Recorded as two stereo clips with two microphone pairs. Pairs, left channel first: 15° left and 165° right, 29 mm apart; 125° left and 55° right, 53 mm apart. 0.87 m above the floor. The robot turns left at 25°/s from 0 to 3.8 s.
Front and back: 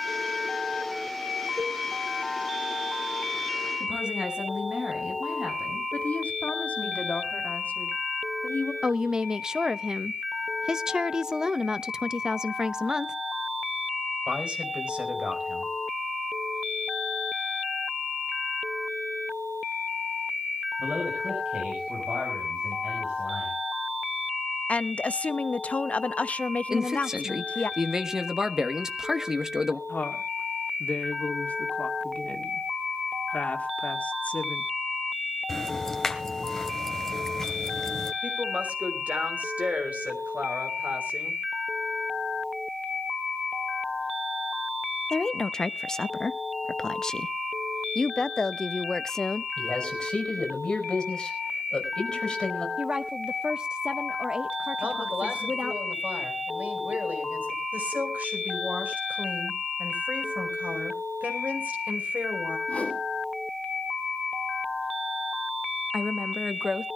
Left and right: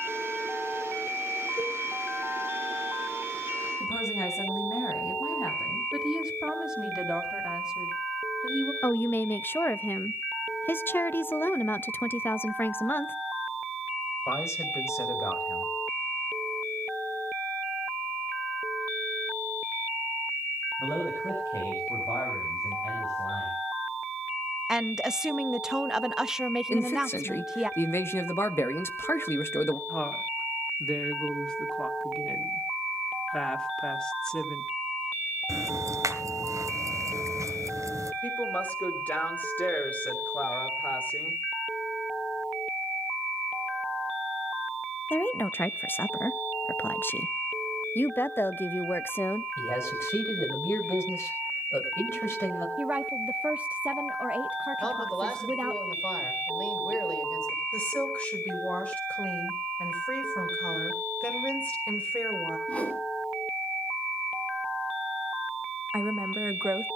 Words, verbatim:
Supposing I suddenly marry, it might happen. But he has promised me, the doctor answered, that he will. Oh, you may make sure of him. His charities alone amount to twenty thousand francs a month. Spies had been set about him. Below the cliff caves were barrooms in endless line. And assuming the tone of an usher making an announcement. In the fifth century, yeah. The invasion of the barbarians partially restored the... Hark, there goes the clock again. Half past seven. People must go downstairs, said Clara, passing. There ain't no tripe for supper, replied she. You bet they'll give you work soon. He has succeeded in the mere business of interesting us. He rifled the first seven or eight cartridge boxes the last without fuel in the fire and leaned wearily against the... The silk should be washed clean and free from color, then rinsed in fair water. I remember a growth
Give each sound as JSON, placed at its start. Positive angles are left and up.
{"t": 1.6, "sound": "a cowbell", "azimuth_deg": 160, "distance_m": 7.0}
{"t": 3.8, "sound": "a woman speaking", "azimuth_deg": 140, "distance_m": 6.5}
{"t": 5.9, "sound": "a woman speaking", "azimuth_deg": 25, "distance_m": 2.5}
{"t": 8.8, "sound": "a woman speaking", "azimuth_deg": 150, "distance_m": 0.6}
{"t": 14.3, "sound": "a man speaking", "azimuth_deg": 155, "distance_m": 4.0}
{"t": 20.8, "sound": "a man speaking", "azimuth_deg": 140, "distance_m": 6.5}
{"t": 24.7, "sound": "a woman speaking", "azimuth_deg": 20, "distance_m": 0.8}
{"t": 26.7, "sound": "a man speaking", "azimuth_deg": 140, "distance_m": 1.1}
{"t": 29.9, "sound": "a woman speaking", "azimuth_deg": 45, "distance_m": 2.0}
{"t": 35.5, "sound": "ticking", "azimuth_deg": -55, "distance_m": 2.0}
{"t": 38.2, "sound": "a woman speaking", "azimuth_deg": 180, "distance_m": 3.5}
{"t": 45.1, "sound": "a woman speaking", "azimuth_deg": 80, "distance_m": 0.7}
{"t": 48.0, "sound": "a woman speaking", "azimuth_deg": 80, "distance_m": 0.5}
{"t": 49.6, "sound": "a man speaking", "azimuth_deg": 80, "distance_m": 5.0}
{"t": 52.8, "sound": "a woman speaking", "azimuth_deg": -110, "distance_m": 0.6}
{"t": 54.8, "sound": "a man speaking", "azimuth_deg": -165, "distance_m": 5.0}
{"t": 57.7, "sound": "a woman speaking", "azimuth_deg": -175, "distance_m": 4.5}
{"t": 62.7, "sound": "a whoosh", "azimuth_deg": 60, "distance_m": 7.0}
{"t": 65.9, "sound": "a woman speaking", "azimuth_deg": -100, "distance_m": 1.0}